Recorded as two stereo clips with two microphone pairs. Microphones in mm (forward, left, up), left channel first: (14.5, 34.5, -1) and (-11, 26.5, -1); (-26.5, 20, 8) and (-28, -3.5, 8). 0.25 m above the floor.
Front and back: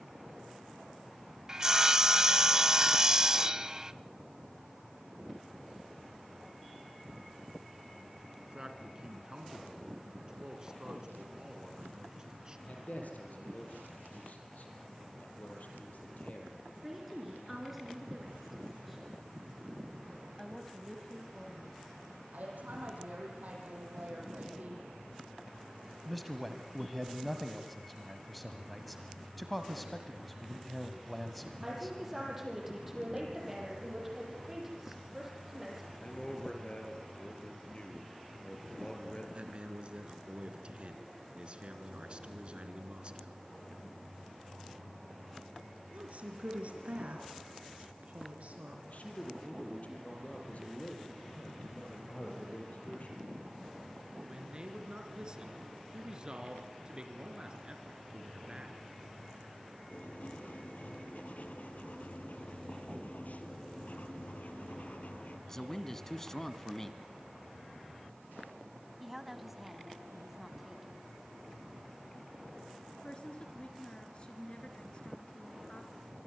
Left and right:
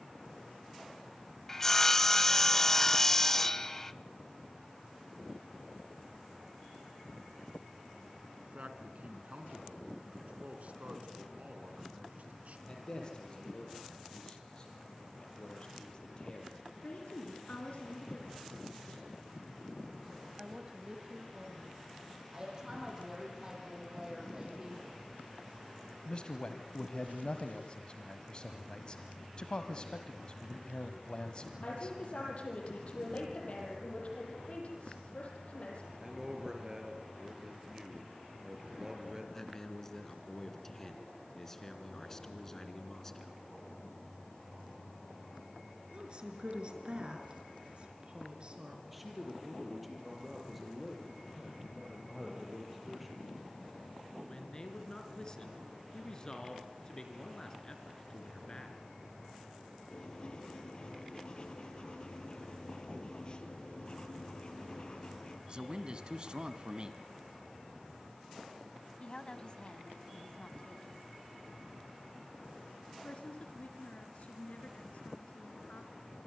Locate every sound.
1.5 s sawing: 145° left, 0.8 m
8.4 s a man speaking: 105° right, 3 m
12.7 s a man speaking: 30° left, 7 m
16.8 s a woman speaking: 115° left, 4 m
20.4 s a woman speaking: 60° right, 1.7 m
22.3 s a woman speaking: 160° right, 10 m
26.1 s a man speaking: 105° left, 1.5 m
31.6 s a woman speaking: 120° left, 9 m
36.0 s a man speaking: 30° right, 5 m
39.3 s a man speaking: 155° left, 3 m
45.9 s a woman speaking: 140° right, 4 m
48.9 s a man speaking: 10° right, 7 m
54.2 s a man speaking: 140° left, 3.5 m
59.9 s writing: 30° left, 1.8 m
65.5 s a man speaking: 55° right, 2.0 m
69.0 s a woman speaking: 115° left, 1.7 m
73.0 s a woman speaking: 65° left, 3.5 m